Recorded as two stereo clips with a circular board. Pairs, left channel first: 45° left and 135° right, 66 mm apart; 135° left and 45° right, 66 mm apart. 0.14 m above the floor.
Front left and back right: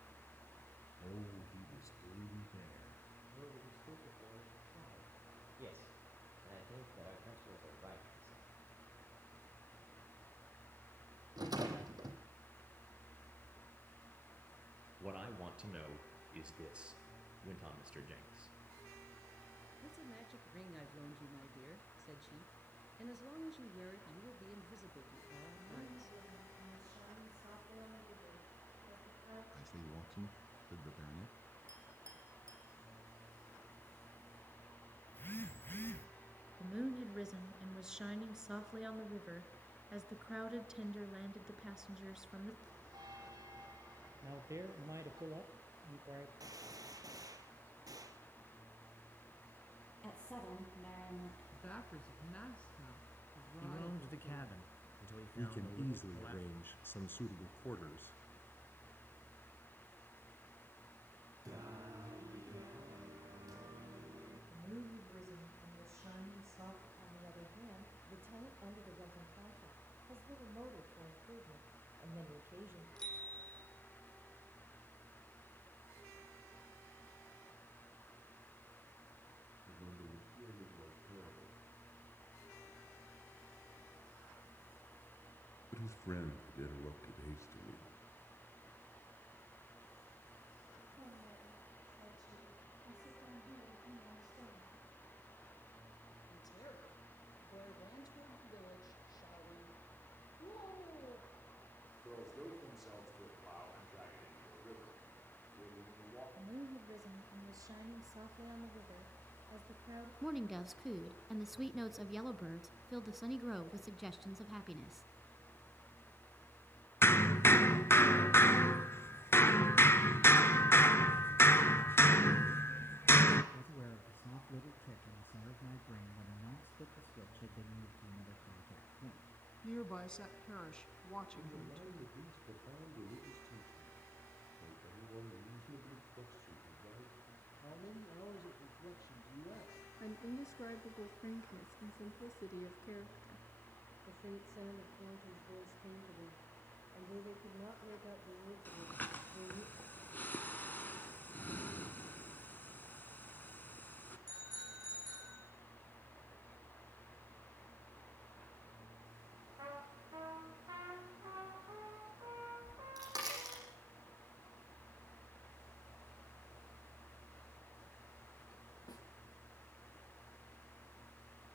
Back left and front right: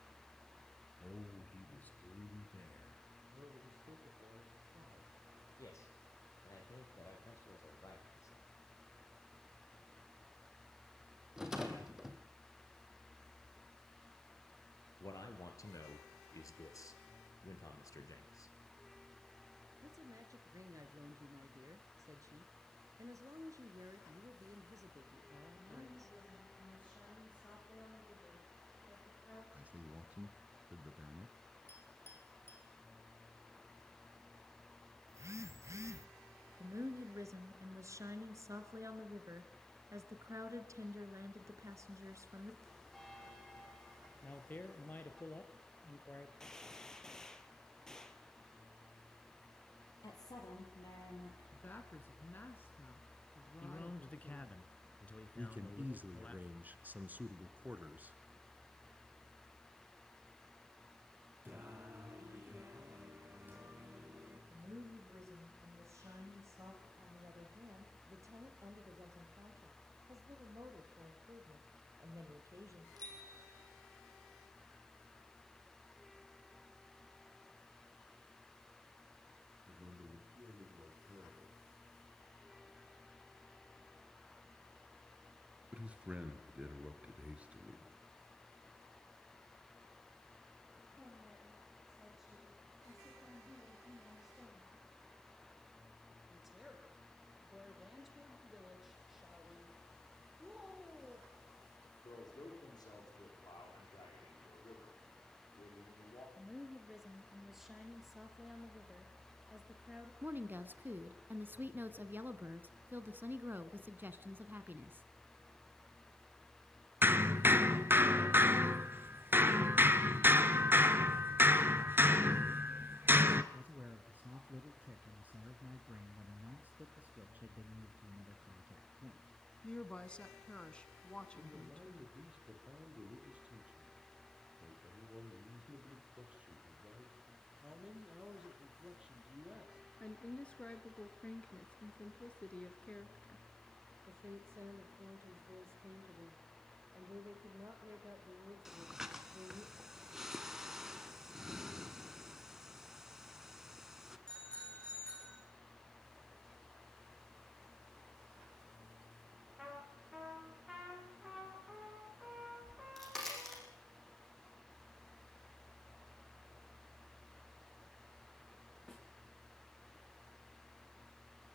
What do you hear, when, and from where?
1.0 s a man speaking: 55° left, 3 m; by 3.0 s 85° left, 3.5 m
3.3 s a man speaking: 65° right, 3.5 m
5.6 s a man speaking: 170° left, 5.5 m
11.4 s a rattle: 130° right, 2.5 m
15.0 s a man speaking: 155° left, 2.5 m
19.8 s a woman speaking: 50° right, 2 m
25.6 s a woman speaking: 155° right, 10 m
29.5 s a man speaking: 50° right, 1.1 m
31.7 s a clink: 175° right, 4 m
35.1 s a phone buzzing: 10° right, 1.2 m
36.6 s a woman speaking: 55° right, 2 m
42.6 s a bell: 140° right, 5.5 m
44.2 s a man speaking: 165° right, 2.5 m
46.4 s a gunshot: 145° right, 1.4 m
50.0 s a woman speaking: 120° left, 4.5 m
51.5 s a woman speaking: 105° left, 1.6 m
53.6 s a man speaking: 75° left, 1.3 m
55.4 s a man speaking: 5° left, 1.5 m
61.5 s singing: 105° right, 3.5 m
64.5 s a woman speaking: 90° right, 7.5 m
67.0 s a woman speaking: 80° right, 4.5 m
73.0 s a bicycle bell: 35° right, 4.5 m
79.7 s a man speaking: 85° right, 6.5 m
85.7 s a man speaking: 20° left, 3 m
90.9 s a woman speaking: 135° right, 6.5 m
96.3 s a woman speaking: 40° left, 4.5 m
102.0 s a man speaking: 140° left, 10 m
106.4 s a woman speaking: 130° right, 2.5 m
110.2 s a woman speaking: 50° right, 1.4 m
117.0 s hammering: straight ahead, 1.1 m
123.5 s a man speaking: 5° left, 1.7 m
129.6 s a woman speaking: 95° left, 1.2 m
131.3 s a man speaking: 115° right, 4.5 m
137.3 s a man speaking: 30° left, 5 m
140.0 s a woman speaking: 65° left, 1.7 m
144.1 s a woman speaking: 95° right, 3.5 m
148.7 s breathing: 30° left, 1.6 m
154.3 s a bicycle bell: 150° right, 7.5 m
159.6 s a trumpet: 135° right, 7.5 m
162.6 s a crack: 145° right, 9 m
168.9 s a snare drum: 50° left, 3 m